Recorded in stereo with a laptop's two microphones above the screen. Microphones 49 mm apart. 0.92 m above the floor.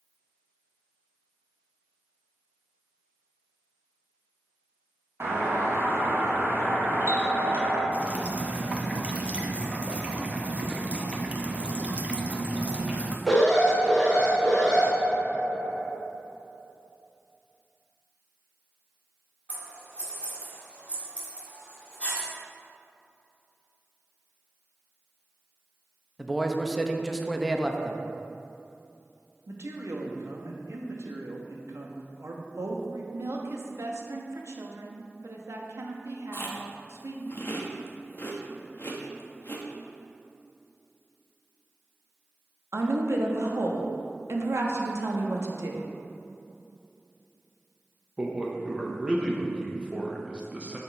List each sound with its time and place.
5.2 s a doorbell: 50° right (ahead or behind), 1.2 m
7.9 s dripping: 25° right (ahead or behind), 0.5 m
13.3 s an alarm: centre (ahead or behind), 1.9 m
19.5 s scissors: 30° left (ahead or behind), 1.7 m
26.2 s a man speaking: centre (ahead or behind), 0.7 m
29.5 s a man speaking: 70° right (ahead or behind), 0.9 m
33.1 s a woman speaking: 65° right (ahead or behind), 0.9 m
36.3 s chewing: 50° left (ahead or behind), 0.7 m
42.7 s a woman speaking: 65° right (ahead or behind), 1.1 m
48.2 s a man speaking: 20° right (ahead or behind), 0.8 m